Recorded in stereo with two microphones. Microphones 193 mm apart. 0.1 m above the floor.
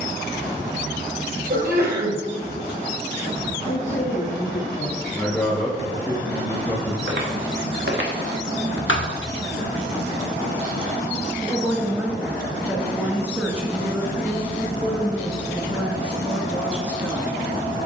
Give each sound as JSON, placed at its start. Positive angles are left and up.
{"t": 1.5, "sound": "a sneeze", "side_deg": -60, "distance_m": 2.5}
{"t": 3.6, "sound": "a woman speaking", "side_deg": 40, "distance_m": 1.6}
{"t": 5.2, "sound": "a man speaking", "side_deg": 10, "distance_m": 1.8}
{"t": 7.1, "sound": "footsteps", "side_deg": -80, "distance_m": 3.0}
{"t": 8.9, "sound": "a thud", "side_deg": 85, "distance_m": 1.4}
{"t": 11.4, "sound": "a woman speaking", "side_deg": -5, "distance_m": 1.2}